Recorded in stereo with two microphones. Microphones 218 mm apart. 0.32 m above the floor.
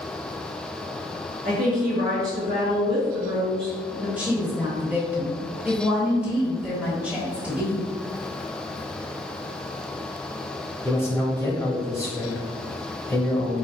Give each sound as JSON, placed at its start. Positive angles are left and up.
{"t": 1.4, "sound": "a woman speaking", "side_deg": -45, "distance_m": 1.6}
{"t": 4.2, "sound": "a woman speaking", "side_deg": -5, "distance_m": 1.3}
{"t": 10.8, "sound": "a man speaking", "side_deg": 15, "distance_m": 1.0}